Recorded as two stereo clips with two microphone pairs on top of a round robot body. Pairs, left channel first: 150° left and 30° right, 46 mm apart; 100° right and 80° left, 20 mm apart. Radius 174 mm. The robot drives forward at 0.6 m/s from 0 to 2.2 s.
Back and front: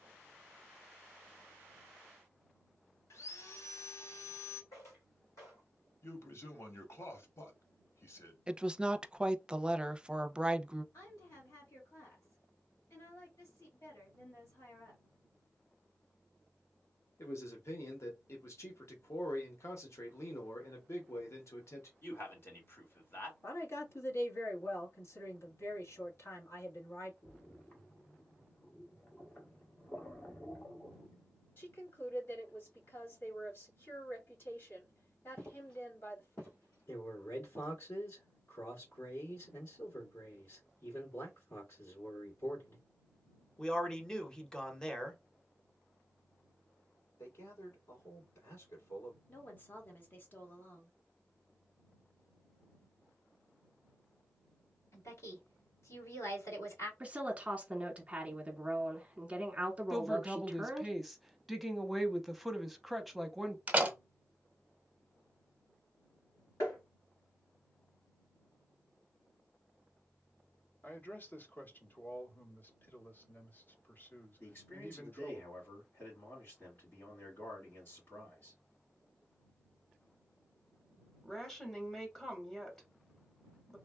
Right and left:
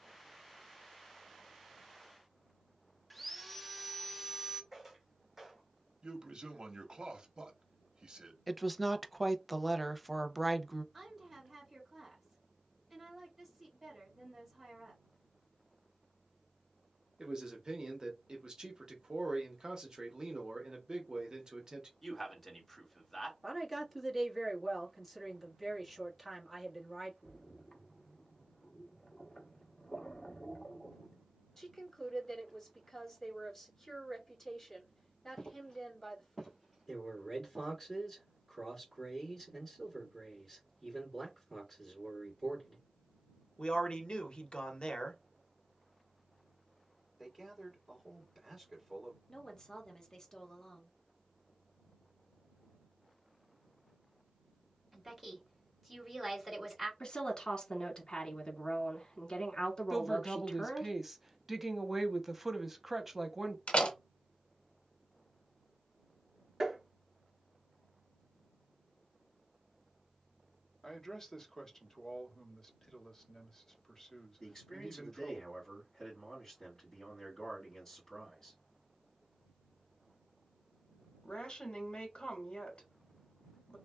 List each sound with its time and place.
3.1 s sawing: 170° left, 0.5 m
4.7 s footsteps: 160° left, 1.7 m
6.0 s a man speaking: 125° left, 1.1 m
8.5 s a woman speaking: 5° right, 0.6 m
10.9 s a woman speaking: 155° left, 2 m
17.2 s a man speaking: 130° left, 1.0 m
22.0 s a man speaking: straight behind, 1.8 m
23.4 s a woman speaking: 170° left, 1.4 m
27.2 s a splash: 150° right, 0.9 m
31.6 s a woman speaking: 170° right, 2.5 m
35.4 s footsteps: 140° right, 1.2 m; by 37.7 s 160° left, 1.5 m
36.9 s a man speaking: straight behind, 2 m
43.6 s a man speaking: 130° right, 1.1 m
47.2 s a man speaking: 170° left, 2.5 m
49.3 s a woman speaking: 160° right, 1.2 m
54.9 s a woman speaking: 165° left, 2.5 m
57.0 s a woman speaking: 65° right, 1.0 m
59.9 s a woman speaking: 30° left, 0.9 m
63.7 s a door slam: 85° right, 0.9 m
66.6 s tapping: 150° left, 2 m
70.8 s a man speaking: 165° right, 1.4 m
74.4 s a man speaking: 165° right, 2 m
81.2 s a woman speaking: 125° right, 1.2 m